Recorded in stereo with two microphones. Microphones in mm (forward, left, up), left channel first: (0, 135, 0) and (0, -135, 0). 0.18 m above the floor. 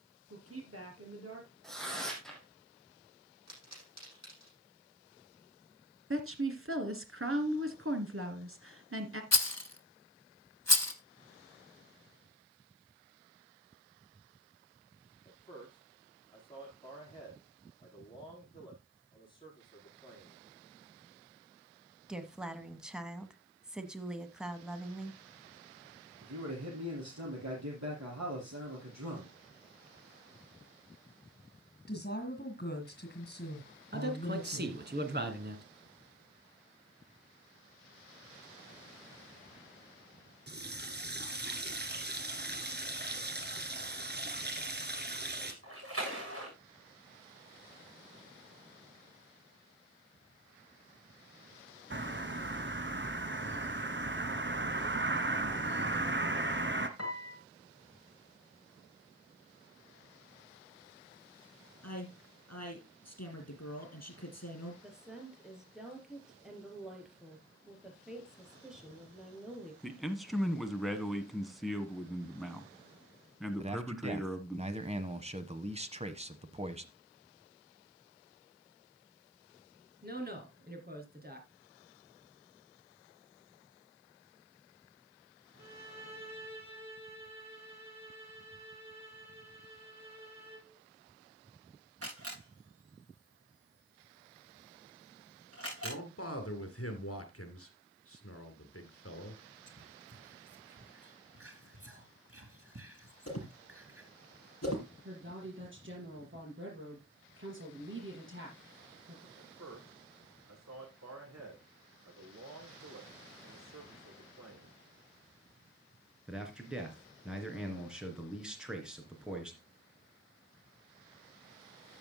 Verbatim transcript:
So keep back in the dark. Fetch me Phyllis crowned with cornflowers, and a At first, I saw it far ahead, like a long hillock on the surface of the plain. Dear flattering child, said Julia Cloud lovingly. If you were to hit me in the stomach, I'd give back a hollow sound like a drum. Desirable goods to consume. I don't quite see what you are driving at. I, I, stammered the girl, and she could say no. The scent is delicate and delightful, with a faint suspicion of magnolia. The instrument was readily concealed within the mouth, and the but perpetrator death, of the... neither animal showed the least trace of the poison. No, no, interposed the doctor. Don't bother with him, Watkins, snarled the big fellow. Her doughty Dutch General von Bredrode counseled immediate attack. First, I saw it far ahead, like a long hillock on the surface of the plain. But after death, neither animal showed the least trace of the poison.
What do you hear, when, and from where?
0.3 s a woman speaking: 60° right (ahead or behind), 4 m
1.6 s tearing paper: centre (ahead or behind), 3 m
3.5 s a pop: 75° right (ahead or behind), 7.5 m
6.1 s a woman speaking: 50° right (ahead or behind), 2 m
9.3 s a rattle: 70° left (ahead or behind), 0.9 m
15.2 s a man speaking: 15° left (ahead or behind), 6 m
22.1 s a woman speaking: centre (ahead or behind), 1.1 m
26.2 s a man speaking: 80° right, 7.5 m
31.9 s a woman speaking: 40° left (ahead or behind), 2.0 m
33.9 s a man speaking: 40° right (ahead or behind), 2 m
40.5 s a running tap: 40° right (ahead or behind), 1.9 m
45.6 s a splash: 55° right (ahead or behind), 6 m
51.9 s a bird: 45° right (ahead or behind), 1.1 m
57.0 s a piano: 65° left (ahead or behind), 2.5 m
61.8 s a man speaking: 65° left (ahead or behind), 3.5 m
64.8 s a woman speaking: centre (ahead or behind), 3.5 m
69.8 s a man speaking: centre (ahead or behind), 1.6 m
73.6 s a man speaking: 25° right (ahead or behind), 1.0 m
80.0 s a woman speaking: 35° right (ahead or behind), 3 m
85.6 s a violin: 80° right, 7 m
92.0 s a camera shutter: 60° right (ahead or behind), 6 m
95.8 s a man speaking: 55° left (ahead or behind), 2.5 m
99.7 s whispering: 55° right (ahead or behind), 3 m
103.3 s a whoosh: 60° left (ahead or behind), 4.5 m
105.0 s a woman speaking: 45° right (ahead or behind), 5.5 m
109.4 s a man speaking: 80° right, 8.5 m
116.3 s a man speaking: 5° right (ahead or behind), 3 m